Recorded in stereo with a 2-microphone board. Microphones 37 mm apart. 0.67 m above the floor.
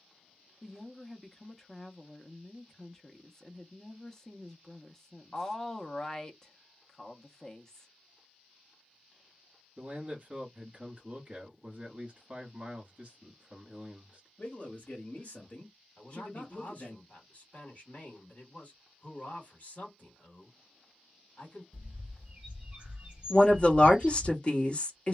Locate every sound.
0.6 s a woman speaking: 10° left (ahead or behind), 0.6 m
5.3 s a woman speaking: 15° left (ahead or behind), 0.6 m
9.8 s a man speaking: 30° right (ahead or behind), 1.2 m
14.4 s a man speaking: 35° left (ahead or behind), 1.2 m
16.0 s a man speaking: 40° left (ahead or behind), 1.5 m
21.7 s a bird: 35° right (ahead or behind), 1.5 m
23.3 s a woman speaking: 30° left (ahead or behind), 1.0 m